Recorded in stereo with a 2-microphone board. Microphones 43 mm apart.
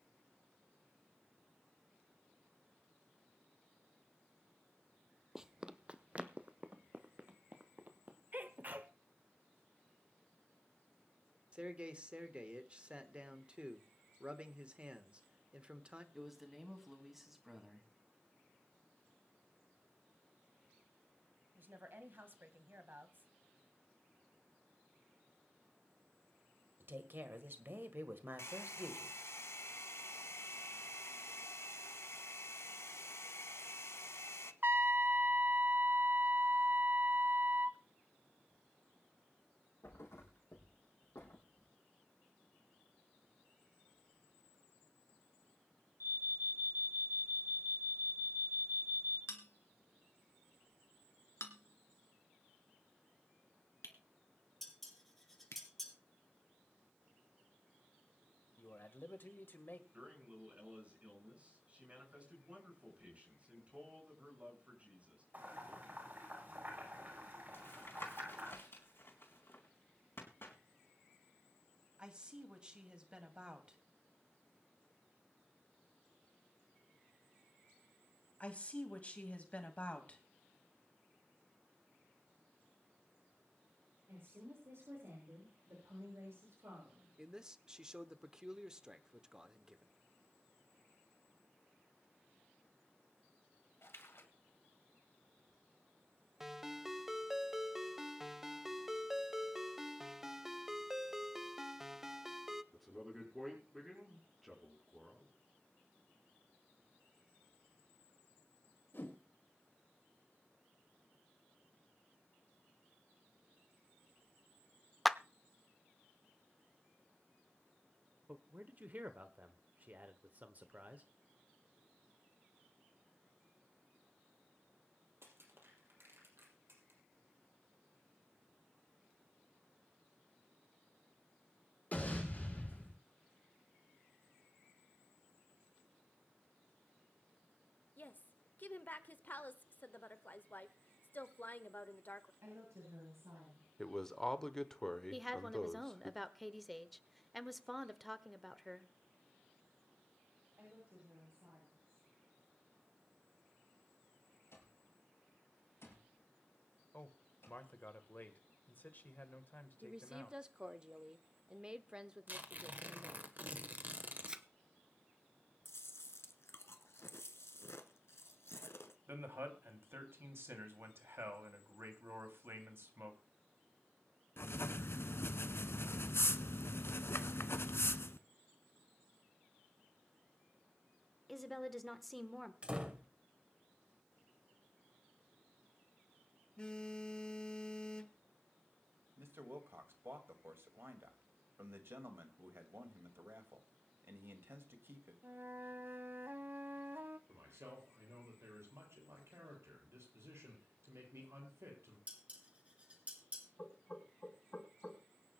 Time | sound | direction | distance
5.3 | running footsteps | 10° right (ahead or behind) | 0.5 m
8.3 | a sneeze | 40° right (ahead or behind) | 1.0 m
11.5 | a man speaking | 25° right (ahead or behind) | 1.3 m
16.1 | a man speaking | 5° right (ahead or behind) | 3 m
21.6 | a woman speaking | 50° right (ahead or behind) | 2 m
26.8 | a woman speaking | 50° right (ahead or behind) | 1.7 m
28.4 | a hair dryer | 80° left | 0.8 m
34.6 | a trumpet | 45° right (ahead or behind) | 0.8 m
39.8 | a thud | 85° left | 5 m
46.0 | an alarm | 80° right | 9.5 m
49.3 | a bell | 80° left | 2.5 m
54.6 | dishes clattering | 5° left (ahead or behind) | 7.5 m
58.6 | a man speaking | 50° left (ahead or behind) | 1.7 m
59.9 | a man speaking | 30° right (ahead or behind) | 6 m
65.3 | boiling | 40° right (ahead or behind) | 7.5 m
67.5 | tapping | 65° left (ahead or behind) | 4 m
72.0 | a woman speaking | 20° right (ahead or behind) | 2.5 m
78.4 | a woman speaking | 35° left (ahead or behind) | 2.5 m
84.1 | a woman speaking | 75° right (ahead or behind) | 6.5 m
87.2 | a man speaking | 15° right (ahead or behind) | 1.0 m
93.8 | a splash | 65° left (ahead or behind) | 1.7 m
96.4 | a ringtone | 5° right (ahead or behind) | 0.6 m
102.7 | a man speaking | centre (ahead or behind) | 5 m
108.9 | a whoosh | 55° left (ahead or behind) | 2 m
115.0 | a clap | centre (ahead or behind) | 0.5 m
118.3 | a man speaking | 40° right (ahead or behind) | 1.1 m
125.2 | crushing | 65° right (ahead or behind) | 4 m
131.9 | an explosion | 35° left (ahead or behind) | 6 m
138.0 | a woman speaking | 45° left (ahead or behind) | 1.0 m
142.4 | a woman speaking | 80° right | 9 m
143.8 | a man speaking | 15° left (ahead or behind) | 1.1 m
145.1 | a woman speaking | centre (ahead or behind) | 1.0 m
150.6 | a woman speaking | 50° right (ahead or behind) | 8.5 m
154.5 | an alarm clock | 65° left (ahead or behind) | 5.5 m
156.9 | a man speaking | 45° left (ahead or behind) | 1.6 m
159.8 | a woman speaking | 20° right (ahead or behind) | 0.8 m
162.3 | tearing paper | 40° right (ahead or behind) | 1.4 m
164.3 | a thud | 20° right (ahead or behind) | 0.7 m
165.7 | chewing | 75° left (ahead or behind) | 1.2 m
169.1 | a man speaking | 65° right (ahead or behind) | 3 m
174.4 | writing | 65° left (ahead or behind) | 0.7 m
181.3 | a woman speaking | centre (ahead or behind) | 1.3 m
182.6 | a door slam | 25° right (ahead or behind) | 1.6 m
186.6 | a phone buzzing | 20° left (ahead or behind) | 0.6 m
189.2 | a man speaking | 60° right (ahead or behind) | 2.5 m
195.2 | a flute | 50° right (ahead or behind) | 0.5 m
197.3 | a man speaking | 80° right | 8.5 m
202.1 | dishes clattering | 30° right (ahead or behind) | 3.5 m
203.6 | knocking | 35° left (ahead or behind) | 3 m